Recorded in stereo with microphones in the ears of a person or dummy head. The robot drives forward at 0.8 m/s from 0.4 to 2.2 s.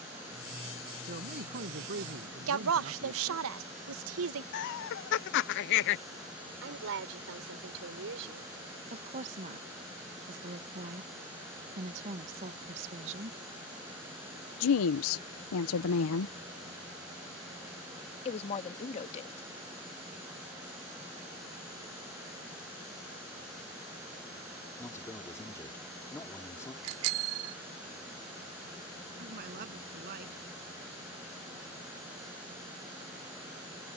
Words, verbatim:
There are many kinds of bravery. Gavroche, though shot at, was teasing. I'm glad you found something to amuse you. Of course not, was the reply, in a tone of self-persuasion. Jeeves, answered the man. It was more than Udo did. Not a guard was injured, not one in sight. My left, if you like.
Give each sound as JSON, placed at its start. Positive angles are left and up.
{"t": 1.1, "sound": "a man speaking", "side_deg": -50}
{"t": 2.5, "sound": "a woman speaking", "side_deg": -75}
{"t": 4.5, "sound": "laughter", "side_deg": 60}
{"t": 6.6, "sound": "a woman speaking", "side_deg": -70}
{"t": 8.9, "sound": "a woman speaking", "side_deg": -35}
{"t": 14.6, "sound": "a woman speaking", "side_deg": 75}
{"t": 18.2, "sound": "a woman speaking", "side_deg": 40}
{"t": 24.8, "sound": "a man speaking", "side_deg": 15}
{"t": 26.8, "sound": "a bicycle bell", "side_deg": -80}
{"t": 29.2, "sound": "a woman speaking", "side_deg": -50}